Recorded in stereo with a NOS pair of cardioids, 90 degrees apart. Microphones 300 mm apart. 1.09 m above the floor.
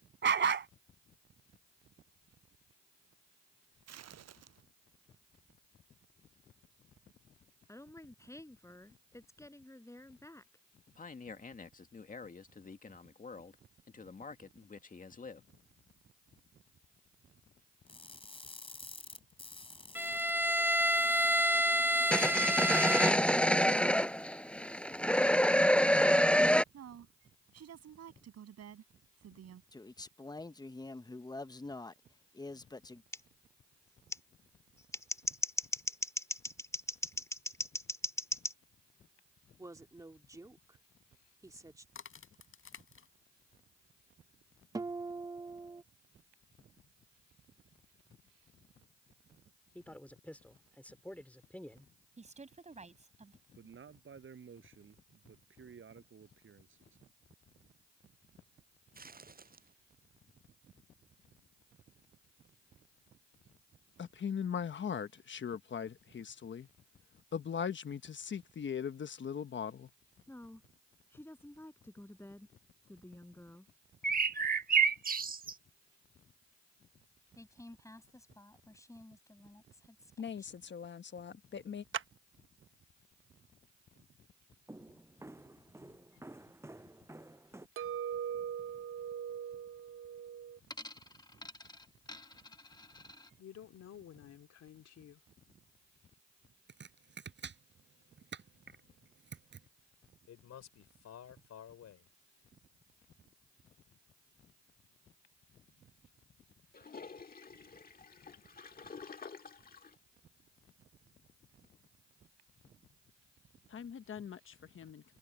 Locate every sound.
0.2 s a dog barking: 40° right
3.9 s footsteps: 65° right
7.7 s a woman speaking: 10° left
10.9 s a man speaking: 30° left
17.9 s crushing: 20° left
19.9 s a violin: 5° right
22.1 s sawing: 5° left
26.7 s a woman speaking: 60° right
29.7 s a man speaking: 15° left
33.1 s scissors: 10° left
39.6 s a woman speaking: 10° right
42.0 s a crack: 45° left
44.8 s a guitar: 15° right
49.8 s a man speaking: 5° left
52.2 s a woman speaking: 25° right
53.6 s a man speaking: 45° right
58.9 s footsteps: 30° right
64.0 s a man speaking: 45° left
70.3 s a woman speaking: 5° left
74.0 s a bird: 30° right
77.3 s a woman speaking: 10° left
80.2 s a woman speaking: 40° left
81.9 s a clap: 45° right
84.7 s footsteps: 10° right
87.8 s a clink: 50° right
90.7 s a dropped coin: 15° left
93.4 s a woman speaking: 65° left
96.7 s chopping: 40° right
100.3 s a man speaking: 65° left
106.7 s a toilet flushing: 35° left
113.7 s a woman speaking: 50° left